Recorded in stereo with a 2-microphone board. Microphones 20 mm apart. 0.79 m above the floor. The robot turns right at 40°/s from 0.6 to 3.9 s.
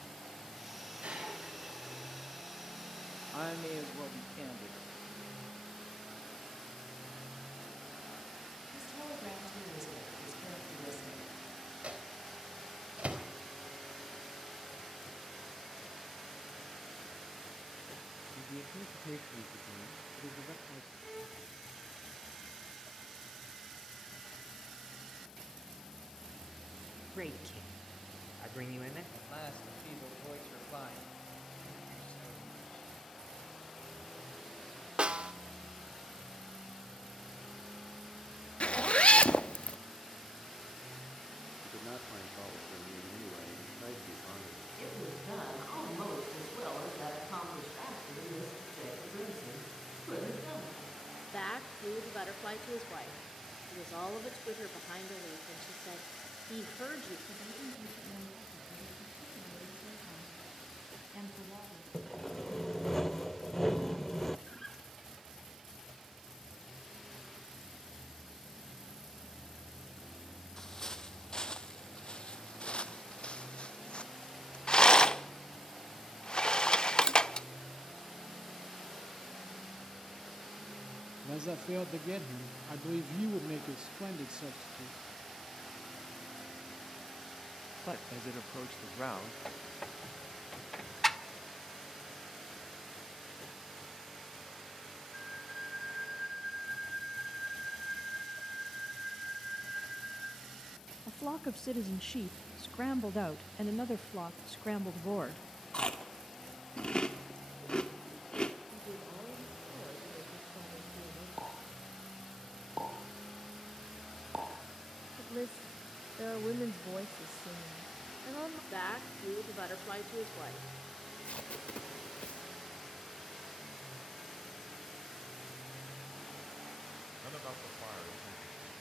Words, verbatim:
I may as well be candid. This telegraph tourism is characteristic. The interpretation of the game is a reference. Great king. I bring you in then? At last, the feeble voice replied. He did not find fault with me in any way, and tried to be honored. It was done almost as well as that accomplished actor, Mister Jacob Grimson, could have done. Back flew the butterfly to his wife. It was all of a twitter behind a leaf, and she said, "He heard you." And the water. As I failed to get him, I believe you would make a splendid substitute. But as it approached the ground, a flock of citizen sheep scrambled out, and another flock scrambled aboard. Listen, there are women's voices singing. And on the back flew the butterfly to his wife. None about the fire is interesting.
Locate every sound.
1.0 s breaking glass: 80° right, 9.5 m; by 2.1 s 30° right, 9.5 m
3.3 s a woman speaking: 5° right (ahead or behind), 1.5 m; by 4.8 s 15° left (ahead or behind), 1.5 m
8.7 s a woman speaking: 20° right (ahead or behind), 6.5 m
11.8 s a microwave: 70° right (ahead or behind), 3.5 m
18.4 s a man speaking: 45° left (ahead or behind), 1.0 m
21.0 s a violin: centre (ahead or behind), 5 m
27.1 s a man speaking: 15° right (ahead or behind), 2.5 m
29.1 s a man speaking: 65° left (ahead or behind), 4 m
35.0 s a snare drum: 55° right (ahead or behind), 1.4 m
38.6 s a zipper: 65° left (ahead or behind), 0.7 m
41.6 s a man speaking: 10° left (ahead or behind), 2.5 m
44.8 s a woman speaking: 5° left (ahead or behind), 9 m
51.3 s a woman speaking: 30° left (ahead or behind), 2.5 m
57.3 s a woman speaking: 75° right (ahead or behind), 5.5 m
61.9 s sawing: 10° left (ahead or behind), 0.8 m
64.5 s a guitar: 15° left (ahead or behind), 1.7 m
70.6 s footsteps: 20° left (ahead or behind), 1.3 m; by 74.6 s 55° left (ahead or behind), 1.9 m
74.7 s a rattle: 45° left (ahead or behind), 0.6 m
81.2 s a man speaking: 45° right (ahead or behind), 1.2 m
87.9 s a man speaking: 35° left (ahead or behind), 0.7 m
89.5 s a squeak: 10° left (ahead or behind), 0.7 m
95.1 s a flute: 5° right (ahead or behind), 1.7 m
101.1 s a woman speaking: 20° left (ahead or behind), 0.7 m
105.7 s chewing: 45° left (ahead or behind), 2 m
108.7 s a woman speaking: 75° right (ahead or behind), 2.5 m
111.4 s a pop: 45° right (ahead or behind), 7.5 m
115.2 s a woman speaking: 25° right (ahead or behind), 1.0 m
118.7 s a woman speaking: 80° left, 1.8 m
121.2 s tape being pulled: 80° left, 2 m
127.2 s a man speaking: 80° right, 3 m